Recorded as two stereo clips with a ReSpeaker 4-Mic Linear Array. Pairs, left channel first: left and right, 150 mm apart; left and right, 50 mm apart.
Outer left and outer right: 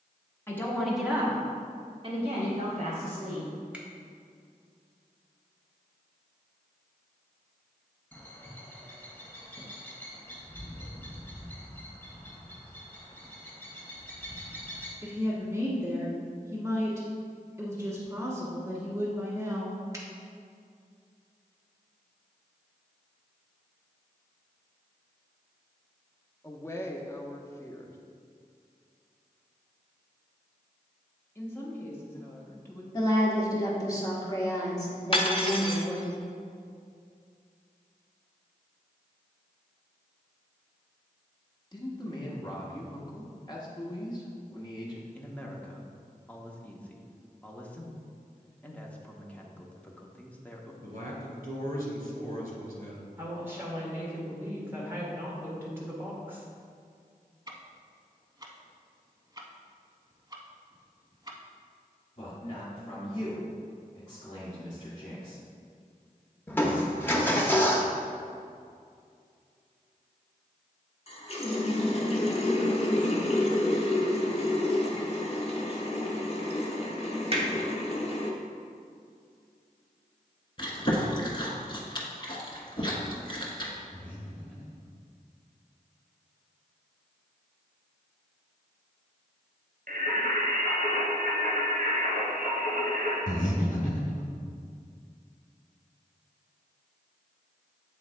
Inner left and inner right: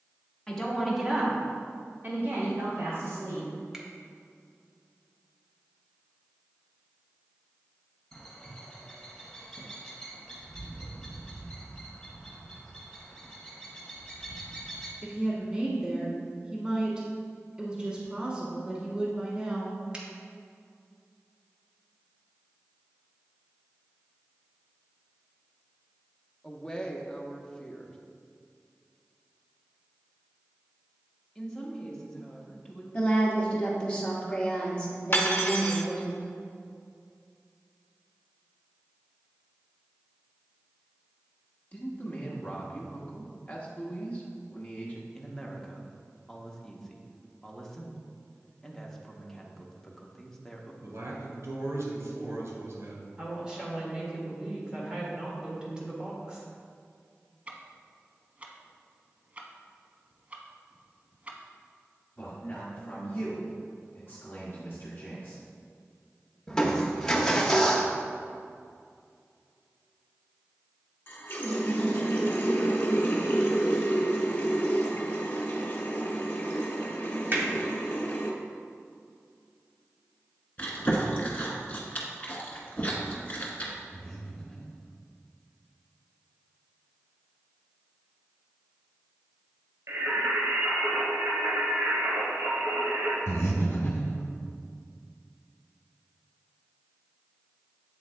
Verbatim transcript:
I don't wanna get up. And again, he fell fast asleep. If he had remained there, he might it was just possible that he would by now. Away our fears. In some cases, however, to a The lad lifted up those soft gray eyes and then met the Emperor quickly. Didn't the man rob you, uncle? Asked Louise when the agent. In America, all is easy, all is simple. And as for mechanical difficulties, they're The lack of doors and floors was a I won't shall I make you believe that I have not looked into the box. But not from you, exclaimed Mister Jenks.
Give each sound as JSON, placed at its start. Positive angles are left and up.
{"t": 0.5, "sound": "a woman speaking", "side_deg": 15, "distance_m": 1.1}
{"t": 3.7, "sound": "a finger snap", "side_deg": -10, "distance_m": 0.8}
{"t": 8.1, "sound": "a bird", "side_deg": 10, "distance_m": 1.3}
{"t": 15.0, "sound": "a woman speaking", "side_deg": -20, "distance_m": 1.0}
{"t": 19.9, "sound": "a finger snap", "side_deg": -20, "distance_m": 0.9}
{"t": 26.4, "sound": "a woman speaking", "side_deg": 15, "distance_m": 0.6}
{"t": 31.4, "sound": "a woman speaking", "side_deg": 15, "distance_m": 1.1}
{"t": 32.9, "sound": "a woman speaking", "side_deg": 25, "distance_m": 1.4}
{"t": 35.1, "sound": "cutlery clinking", "side_deg": 40, "distance_m": 0.6}
{"t": 41.7, "sound": "a man speaking", "side_deg": 30, "distance_m": 1.1}
{"t": 45.1, "sound": "a man speaking", "side_deg": 10, "distance_m": 0.8}
{"t": 50.8, "sound": "a man speaking", "side_deg": -70, "distance_m": 1.8}
{"t": 53.2, "sound": "a woman speaking", "side_deg": -15, "distance_m": 1.7}
{"t": 57.5, "sound": "ticking", "side_deg": -30, "distance_m": 0.7}
{"t": 62.2, "sound": "a man speaking", "side_deg": 40, "distance_m": 1.6}
{"t": 66.5, "sound": "crushing", "side_deg": 15, "distance_m": 0.7}
{"t": 71.1, "sound": "a running tap", "side_deg": 45, "distance_m": 0.8}
{"t": 77.3, "sound": "hammering", "side_deg": -40, "distance_m": 1.1}
{"t": 80.6, "sound": "chewing", "side_deg": 35, "distance_m": 1.1}
{"t": 83.9, "sound": "breathing", "side_deg": 10, "distance_m": 1.1}
{"t": 89.9, "sound": "singing", "side_deg": -75, "distance_m": 1.3}
{"t": 93.3, "sound": "breathing", "side_deg": 60, "distance_m": 1.0}